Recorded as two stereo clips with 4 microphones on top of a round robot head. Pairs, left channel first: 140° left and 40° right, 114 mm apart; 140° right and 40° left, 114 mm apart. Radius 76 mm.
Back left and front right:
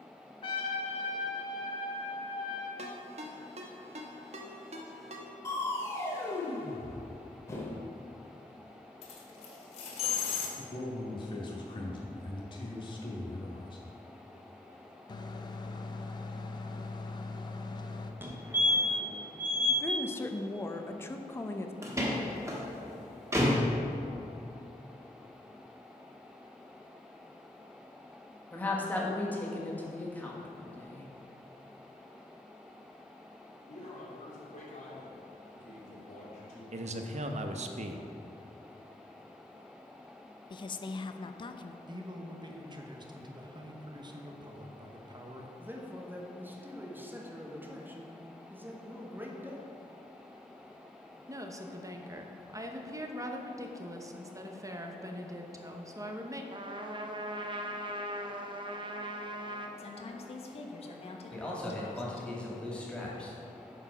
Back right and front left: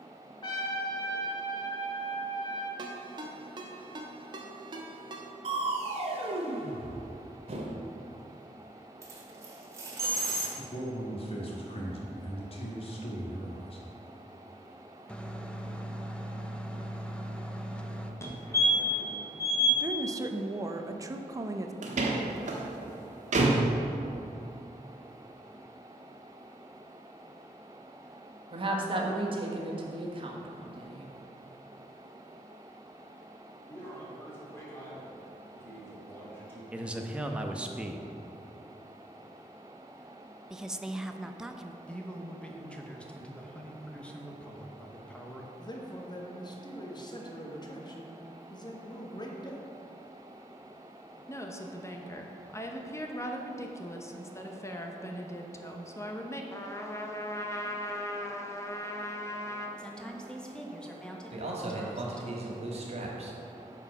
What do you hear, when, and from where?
0.4 s a trumpet: 175° left, 0.6 m
2.8 s a ringtone: 10° right, 1.0 m
5.4 s crushing: 75° left, 1.2 m
9.0 s a dropped coin: 105° left, 1.5 m
10.6 s a man speaking: 175° right, 1.6 m
15.1 s a microwave: 145° left, 0.6 m
18.2 s a fire alarm: 95° right, 1.5 m
19.8 s a woman speaking: 80° left, 0.7 m
21.8 s a door slam: 30° left, 1.4 m
28.5 s a woman speaking: 70° left, 1.5 m
33.7 s a man speaking: 150° left, 3 m
36.7 s a man speaking: 40° right, 0.8 m
40.5 s a woman speaking: 120° left, 0.6 m
41.9 s a man speaking: 65° right, 1.1 m
45.6 s a man speaking: 105° right, 1.3 m
51.3 s a woman speaking: 85° right, 0.9 m
56.5 s a trumpet: 80° right, 0.7 m
59.8 s a woman speaking: 140° left, 1.2 m
61.3 s a man speaking: 60° left, 1.9 m